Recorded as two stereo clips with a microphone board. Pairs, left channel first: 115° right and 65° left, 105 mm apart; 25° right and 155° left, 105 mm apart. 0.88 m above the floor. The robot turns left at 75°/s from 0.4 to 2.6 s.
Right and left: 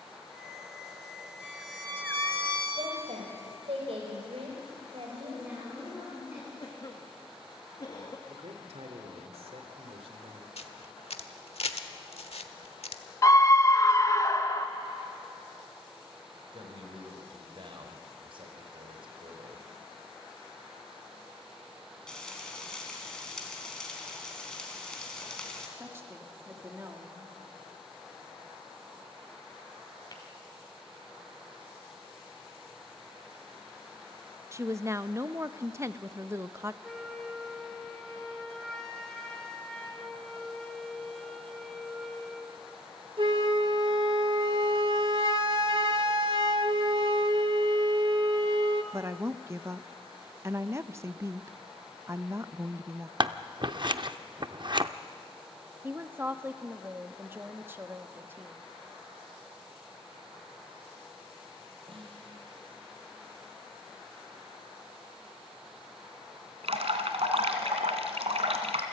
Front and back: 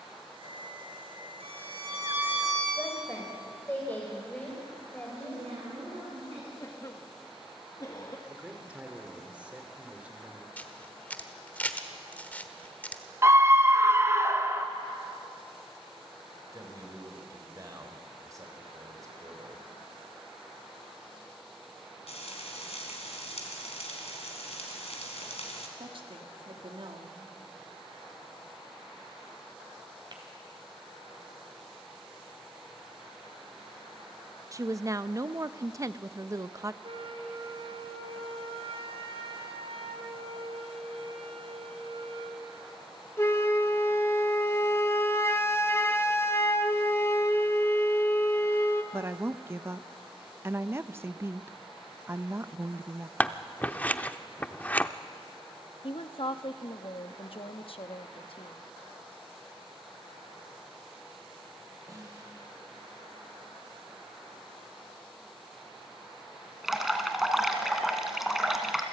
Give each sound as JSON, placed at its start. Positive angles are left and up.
{"t": 1.4, "sound": "a violin", "azimuth_deg": 150, "distance_m": 8.5}
{"t": 2.8, "sound": "a woman speaking", "azimuth_deg": 50, "distance_m": 3.0}
{"t": 5.1, "sound": "a woman speaking", "azimuth_deg": 140, "distance_m": 7.5}
{"t": 6.6, "sound": "a cough", "azimuth_deg": -70, "distance_m": 1.6}
{"t": 8.3, "sound": "a man speaking", "azimuth_deg": 80, "distance_m": 2.5}
{"t": 10.6, "sound": "a camera shutter", "azimuth_deg": -100, "distance_m": 1.3}
{"t": 13.2, "sound": "a scream", "azimuth_deg": -155, "distance_m": 0.8}
{"t": 16.5, "sound": "a man speaking", "azimuth_deg": 100, "distance_m": 3.5}
{"t": 22.1, "sound": "frying", "azimuth_deg": -30, "distance_m": 3.5}
{"t": 25.8, "sound": "a woman speaking", "azimuth_deg": 130, "distance_m": 2.0}
{"t": 30.1, "sound": "tapping", "azimuth_deg": -160, "distance_m": 3.0}
{"t": 34.5, "sound": "a woman speaking", "azimuth_deg": 115, "distance_m": 0.5}
{"t": 36.8, "sound": "a flute", "azimuth_deg": 165, "distance_m": 3.5}
{"t": 43.2, "sound": "a flute", "azimuth_deg": 40, "distance_m": 0.9}
{"t": 48.9, "sound": "a woman speaking", "azimuth_deg": 110, "distance_m": 0.6}
{"t": 53.2, "sound": "scissors", "azimuth_deg": 45, "distance_m": 0.6}
{"t": 55.8, "sound": "a woman speaking", "azimuth_deg": 0, "distance_m": 1.0}
{"t": 61.9, "sound": "a snare drum", "azimuth_deg": 100, "distance_m": 5.0}
{"t": 66.6, "sound": "dripping", "azimuth_deg": 70, "distance_m": 2.0}